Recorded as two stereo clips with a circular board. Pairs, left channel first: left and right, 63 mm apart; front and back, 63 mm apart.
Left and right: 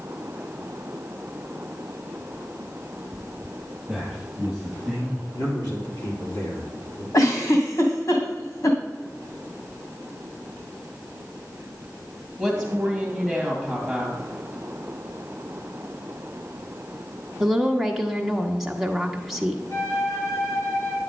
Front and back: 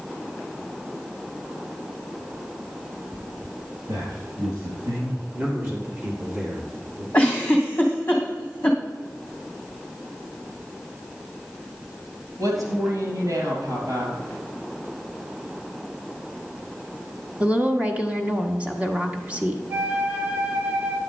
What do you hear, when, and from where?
3.9 s a man speaking: 170° left, 3.5 m
5.3 s a man speaking: 105° left, 3.5 m
7.1 s a giggle: 65° left, 2.5 m
12.4 s a woman speaking: 170° left, 2.5 m
17.4 s a woman speaking: 170° right, 1.1 m
19.7 s a flute: 115° left, 2 m